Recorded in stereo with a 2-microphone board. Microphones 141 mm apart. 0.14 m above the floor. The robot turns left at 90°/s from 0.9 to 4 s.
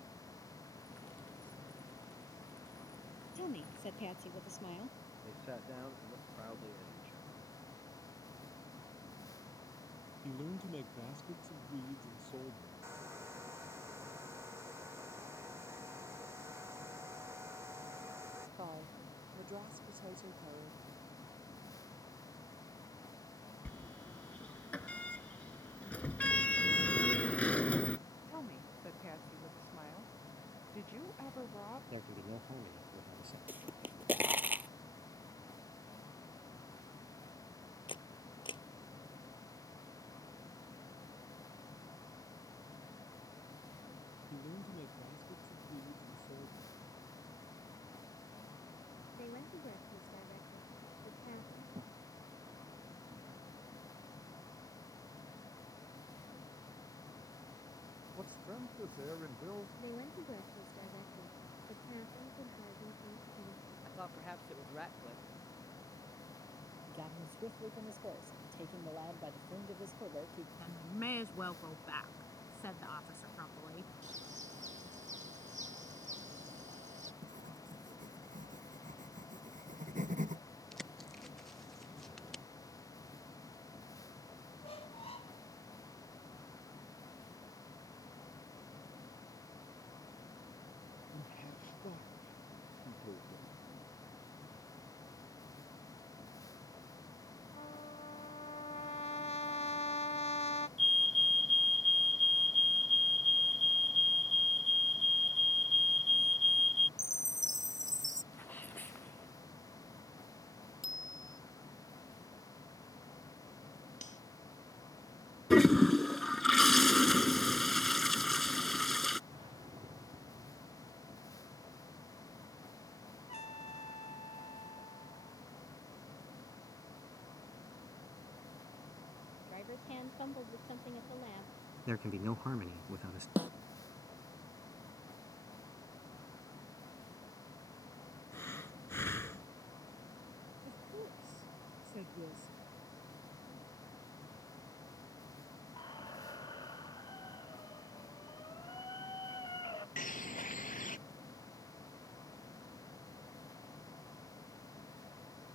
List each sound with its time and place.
3.4 s a woman speaking: 115° left; by 5.0 s 55° left
5.2 s a man speaking: 5° right (ahead or behind)
10.2 s a man speaking: 5° left (ahead or behind)
12.8 s a hair dryer: 15° right (ahead or behind)
18.6 s a woman speaking: 35° right (ahead or behind)
23.6 s a sliding door: 10° left (ahead or behind)
28.3 s a woman speaking: 15° left (ahead or behind)
31.9 s a man speaking: 40° right (ahead or behind)
33.5 s a pop: 15° right (ahead or behind)
37.9 s a camera shutter: 35° left (ahead or behind)
44.3 s a man speaking: 65° left (ahead or behind)
49.1 s a woman speaking: 75° left (ahead or behind)
51.8 s footsteps: 30° right (ahead or behind); by 58.8 s 20° right (ahead or behind)
58.2 s a man speaking: 10° right (ahead or behind)
59.8 s a woman speaking: 30° left (ahead or behind)
63.9 s a man speaking: centre (ahead or behind)
66.9 s a man speaking: 15° right (ahead or behind)
70.6 s a woman speaking: 15° left (ahead or behind)
74.0 s a bird: 60° right (ahead or behind)
77.2 s writing: 65° right (ahead or behind)
80.7 s a bird: 5° left (ahead or behind)
84.6 s a squeak: 45° left (ahead or behind)
91.1 s a man speaking: 75° left (ahead or behind)
97.6 s a trumpet: 50° left (ahead or behind)
100.8 s a fire alarm: 45° right (ahead or behind)
107.0 s a chime: 60° right (ahead or behind)
108.3 s a sneeze: 15° left (ahead or behind)
110.8 s a bicycle bell: 5° right (ahead or behind)
114.0 s cutlery clinking: 60° left (ahead or behind)
115.5 s a toilet flushing: centre (ahead or behind)
119.3 s a whoosh: 35° right (ahead or behind)
123.3 s a trumpet: 50° left (ahead or behind)
129.4 s a woman speaking: 50° left (ahead or behind)
131.9 s a man speaking: 20° right (ahead or behind)
133.4 s a snare drum: 15° right (ahead or behind)
138.3 s breathing: 20° left (ahead or behind)
140.7 s a woman speaking: 60° right (ahead or behind)
145.8 s a squeak: 30° left (ahead or behind)
150.0 s a bird: 70° left (ahead or behind)